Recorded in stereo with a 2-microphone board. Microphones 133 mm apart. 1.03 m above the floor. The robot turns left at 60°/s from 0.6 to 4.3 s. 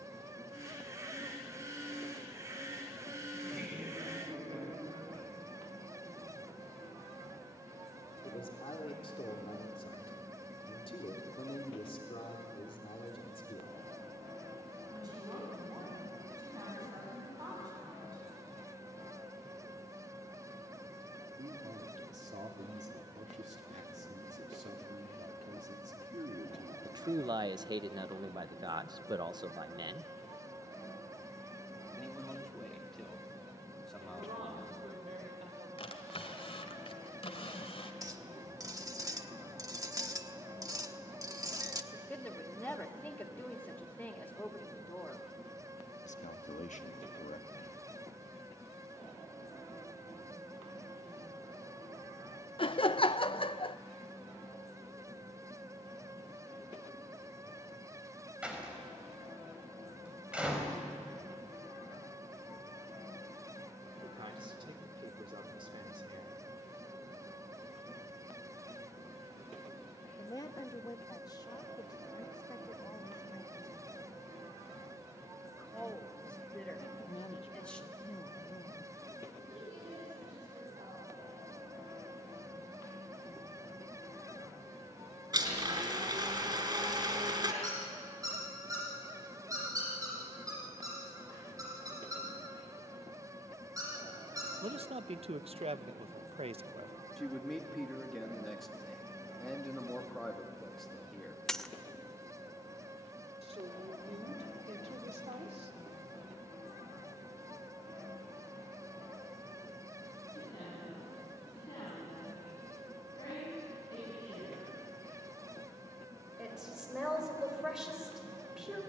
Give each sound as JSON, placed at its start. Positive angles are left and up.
{"t": 3.4, "sound": "laughter", "azimuth_deg": 10, "distance_m": 5.0}
{"t": 8.2, "sound": "a man speaking", "side_deg": 45, "distance_m": 3.0}
{"t": 14.9, "sound": "a woman speaking", "side_deg": -30, "distance_m": 8.0}
{"t": 21.4, "sound": "a man speaking", "side_deg": -70, "distance_m": 2.0}
{"t": 26.8, "sound": "a man speaking", "side_deg": -35, "distance_m": 0.6}
{"t": 32.0, "sound": "a man speaking", "side_deg": 5, "distance_m": 3.0}
{"t": 34.0, "sound": "a woman speaking", "side_deg": -70, "distance_m": 4.0}
{"t": 35.8, "sound": "a drawer", "side_deg": 50, "distance_m": 2.0}
{"t": 38.0, "sound": "a clink", "side_deg": -30, "distance_m": 1.0}
{"t": 41.9, "sound": "a woman speaking", "side_deg": 10, "distance_m": 2.0}
{"t": 46.0, "sound": "a man speaking", "side_deg": 75, "distance_m": 1.4}
{"t": 52.6, "sound": "laughter", "side_deg": 45, "distance_m": 0.7}
{"t": 58.4, "sound": "a door slam", "side_deg": -10, "distance_m": 4.5}
{"t": 64.0, "sound": "a man speaking", "side_deg": -40, "distance_m": 2.5}
{"t": 70.2, "sound": "a woman speaking", "side_deg": 30, "distance_m": 1.3}
{"t": 75.4, "sound": "a woman speaking", "side_deg": 10, "distance_m": 1.7}
{"t": 76.8, "sound": "a woman speaking", "side_deg": 50, "distance_m": 1.1}
{"t": 79.5, "sound": "a woman speaking", "side_deg": -70, "distance_m": 9.0}
{"t": 85.3, "sound": "a blender", "side_deg": -35, "distance_m": 4.0}
{"t": 87.6, "sound": "a squeak", "side_deg": -25, "distance_m": 8.0}
{"t": 94.6, "sound": "a man speaking", "side_deg": -55, "distance_m": 0.5}
{"t": 97.2, "sound": "a man speaking", "side_deg": 5, "distance_m": 1.8}
{"t": 101.5, "sound": "a dropped coin", "side_deg": 5, "distance_m": 0.7}
{"t": 103.4, "sound": "a woman speaking", "side_deg": -55, "distance_m": 2.5}
{"t": 110.3, "sound": "a woman speaking", "side_deg": 30, "distance_m": 7.5}
{"t": 116.4, "sound": "a woman speaking", "side_deg": -5, "distance_m": 5.0}